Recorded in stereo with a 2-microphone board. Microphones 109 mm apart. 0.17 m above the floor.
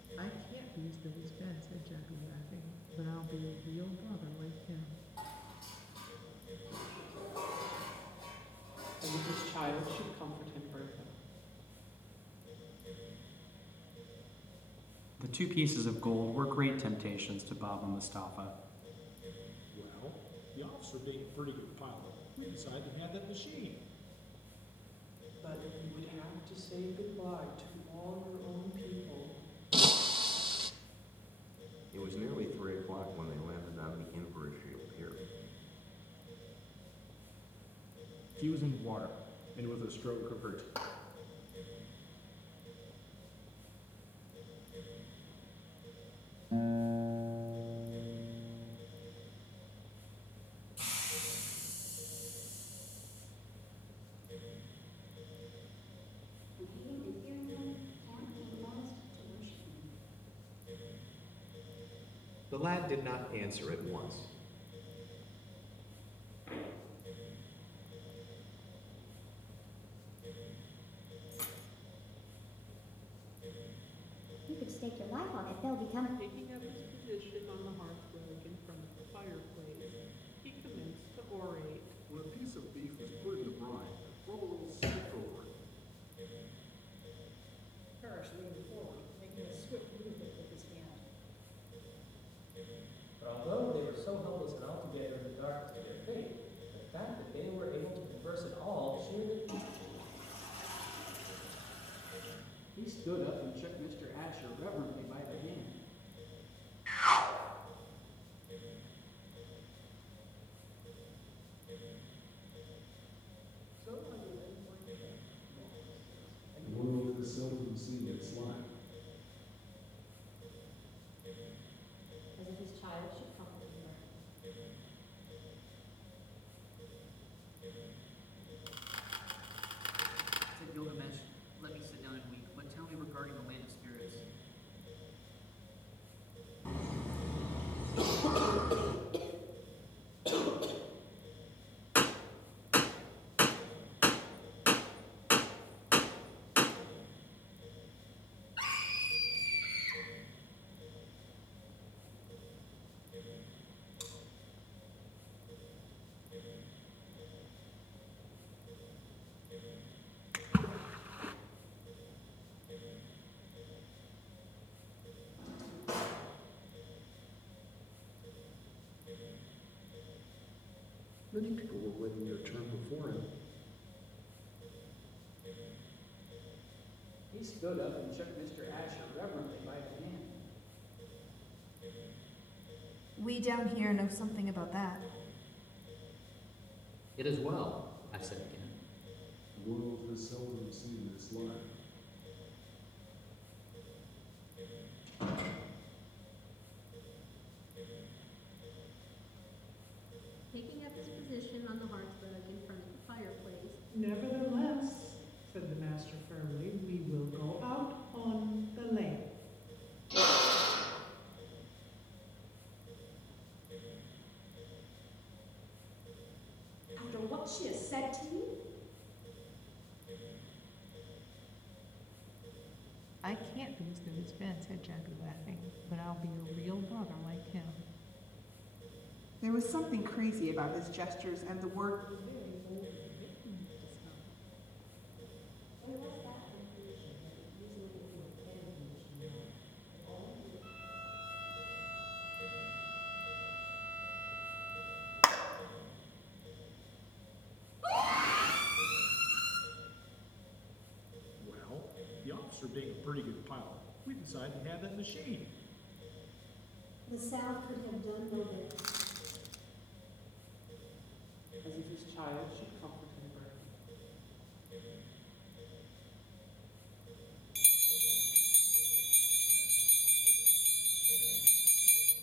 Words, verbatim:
I can't use those beds, said Jackie, laughing, but I'll be a real brother like him. And his child should comfort him, Bertha. The two pieces of gold were great temptations to Bob and Mustafa. Well, the officer being a pretty good pilot, we decided to have that machine. But you would have to say goodbye to all your own people. It was nearly three o'clock when they landed on the Inverashield Pier. He was in water, and with a stroke of hurt. The lad did not answer at once. You could stake your life on it, they'll become... Taking up his position on the hearthrug in front of the fireplace, he commenced to orate. When a piece of beef was put in the brine, roll a little stick over it. Parrish leaned forward, making a swift movement with his hand. But although they were so helpless and altogether in the dark to their fate, the fact that they were able to converse at all showed that he stood up and shook Mister Asher reverently by the hand. So are you then going to think? And we'll look at the silken sea and slime. As if his child should comfort him. Said Gilgamesh, let me sit down and weep, but tell me regarding the land of spirits. Many people were waiting their turn before him. He stood up and shook Mister Asher reverently by the hand. We down here know something about that. It is well, I said again. The world has seldom seen this life. Taking up his position on the hearthrug in front of the fireplace. Nevertheless, said the master firmly, we will go out on the lake. After what she has said to you? I can't be as good as Ben, said Jackie, laughing, but I'll be a real brother like him. There was something crazy about his gestures and the word. Well, the officer being a pretty good pilot, we decided to have that machine. The South could have done no better. As if his child should comfort him, Bertha.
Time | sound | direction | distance
0.2 | a woman speaking | 35° left (ahead or behind) | 1.7 m
5.2 | dishes clattering | 50° left (ahead or behind) | 5 m
9.0 | a woman speaking | 10° left (ahead or behind) | 4 m
15.2 | a man speaking | 20° right (ahead or behind) | 1.2 m
19.7 | a man speaking | 60° left (ahead or behind) | 2 m
25.4 | a woman speaking | 5° left (ahead or behind) | 5.5 m
29.7 | breaking glass | 55° right (ahead or behind) | 0.6 m
31.9 | a man speaking | 25° right (ahead or behind) | 1.6 m
38.4 | a man speaking | 25° left (ahead or behind) | 1.1 m
40.8 | a clap | 20° left (ahead or behind) | 4 m
46.5 | a guitar | 60° right (ahead or behind) | 1.4 m
50.8 | a hiss | 80° left | 5.5 m
56.6 | a woman speaking | 25° left (ahead or behind) | 7 m
62.5 | a man speaking | 20° right (ahead or behind) | 2.5 m
66.5 | a pop | 20° left (ahead or behind) | 3 m
71.3 | keys jangling | 35° left (ahead or behind) | 1.0 m
74.5 | a woman speaking | 25° left (ahead or behind) | 4 m
76.2 | a woman speaking | 15° right (ahead or behind) | 2.5 m
82.1 | a man speaking | 25° right (ahead or behind) | 2 m
84.8 | a thud | 65° left (ahead or behind) | 1.4 m
88.0 | a woman speaking | centre (ahead or behind) | 5.5 m
93.2 | a man speaking | 40° left (ahead or behind) | 6.5 m
99.5 | a toilet flushing | 65° left (ahead or behind) | 3 m
102.8 | a man speaking | 30° left (ahead or behind) | 1.9 m
106.9 | a whoosh | 10° left (ahead or behind) | 1.1 m
113.8 | a man speaking | 15° right (ahead or behind) | 3.5 m
116.6 | a man speaking | 40° left (ahead or behind) | 6.5 m
122.4 | a woman speaking | 70° left (ahead or behind) | 4.5 m
128.7 | a squeak | 55° right (ahead or behind) | 1.2 m
130.6 | a man speaking | 20° right (ahead or behind) | 2 m
136.7 | laughter | 20° left (ahead or behind) | 1.7 m
138.0 | a cough | 55° left (ahead or behind) | 4.5 m
141.9 | a gunshot | 20° left (ahead or behind) | 0.5 m
148.6 | a scream | 50° left (ahead or behind) | 5.5 m
154.0 | chewing | 5° left (ahead or behind) | 4.5 m
160.3 | a splash | 15° right (ahead or behind) | 0.8 m
165.4 | a drawer | 30° left (ahead or behind) | 3.5 m
171.3 | a man speaking | 20° left (ahead or behind) | 3 m
177.3 | a man speaking | 35° left (ahead or behind) | 7 m
183.2 | a woman speaking | 20° left (ahead or behind) | 1.1 m
187.2 | a man speaking | 5° left (ahead or behind) | 3.5 m
189.6 | a man speaking | 65° left (ahead or behind) | 7 m
195.1 | a door slam | 65° left (ahead or behind) | 7 m
200.5 | a woman speaking | 30° left (ahead or behind) | 2 m
203.9 | a woman speaking | 15° right (ahead or behind) | 3.5 m
210.1 | a drill | 60° left (ahead or behind) | 4 m
217.0 | a woman speaking | 35° left (ahead or behind) | 3.5 m
223.2 | a woman speaking | 5° right (ahead or behind) | 1.0 m
229.4 | a woman speaking | 30° right (ahead or behind) | 1.1 m
232.0 | a woman speaking | 55° left (ahead or behind) | 2 m
235.8 | a woman speaking | 70° left (ahead or behind) | 7 m
240.6 | a violin | 10° right (ahead or behind) | 3.5 m
245.2 | a clap | 25° left (ahead or behind) | 0.9 m
247.8 | a scream | 15° left (ahead or behind) | 2.5 m
251.4 | a man speaking | 15° left (ahead or behind) | 1.9 m
257.1 | a woman speaking | 70° left (ahead or behind) | 6 m
258.7 | crushing | 35° right (ahead or behind) | 0.6 m
261.6 | a woman speaking | 40° left (ahead or behind) | 4 m
267.6 | a bell | centre (ahead or behind) | 1.3 m